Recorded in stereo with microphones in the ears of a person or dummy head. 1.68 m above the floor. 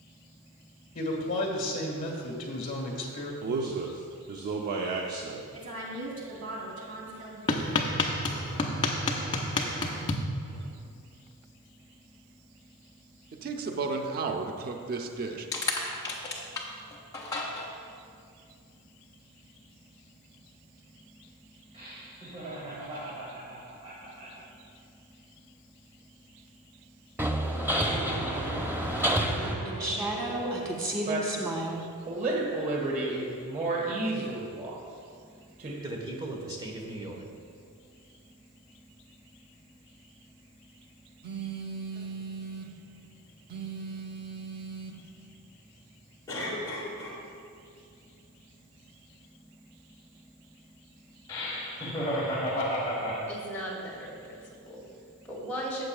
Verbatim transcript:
He'd applied the same method to his own experience. Elizabeth, as though by accident. As I moved to the bottom of Tom's hill. It takes about an hour to cook this dish. See them smile. Political liberty is more easily lost to, to the people of the state of New York. It's not a matter of principle, but why should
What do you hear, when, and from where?
0.9 s a man speaking: 40° left (ahead or behind), 1.7 m
3.4 s a man speaking: 45° right (ahead or behind), 0.7 m
5.5 s a woman speaking: 75° right (ahead or behind), 3 m
7.5 s hammering: 25° left (ahead or behind), 0.8 m
13.3 s a man speaking: 45° right (ahead or behind), 0.7 m
15.5 s crushing: 15° left (ahead or behind), 0.7 m
21.7 s laughter: 25° right (ahead or behind), 2.5 m
27.2 s hammering: 10° right (ahead or behind), 0.8 m
29.6 s a woman speaking: 15° right (ahead or behind), 1.2 m
31.1 s a man speaking: 40° right (ahead or behind), 1.8 m
35.8 s a man speaking: 20° right (ahead or behind), 1.3 m
41.2 s a phone buzzing: 45° right (ahead or behind), 0.9 m
46.3 s a cough: 20° left (ahead or behind), 1.8 m
51.3 s laughter: 20° left (ahead or behind), 1.4 m
53.3 s a woman speaking: 10° left (ahead or behind), 2.5 m